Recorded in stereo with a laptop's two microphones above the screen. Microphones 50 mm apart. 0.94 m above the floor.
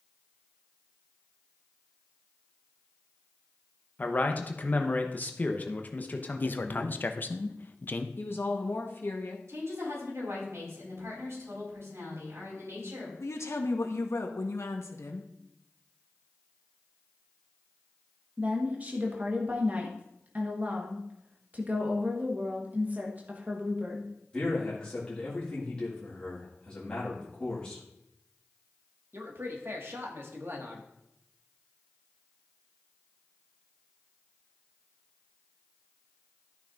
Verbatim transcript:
I write to commemorate the spirit in which Mister Templeton... These were Thomas Jefferson, Jane... He was all the more furious. Changes a husband or wife makes in the partner's total personality are in the nature of... Will you tell me what he wrote when you answered him? Then she departed by night, and alone, to go over the world in search of her bluebird. Vera had accepted everything he did for her as a matter of course. You're a pretty fair shot, Mister Glenarm.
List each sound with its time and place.
4.0 s a man speaking: 35° left (ahead or behind), 0.7 m
6.4 s a man speaking: 40° left (ahead or behind), 0.5 m
8.2 s a woman speaking: 50° left (ahead or behind), 1.1 m
9.5 s a woman speaking: 80° right, 4 m
13.2 s a woman speaking: 70° left (ahead or behind), 1.0 m
18.4 s a woman speaking: 35° right (ahead or behind), 1.1 m
24.3 s a man speaking: 20° left (ahead or behind), 1.7 m
29.1 s a man speaking: 55° right (ahead or behind), 1.4 m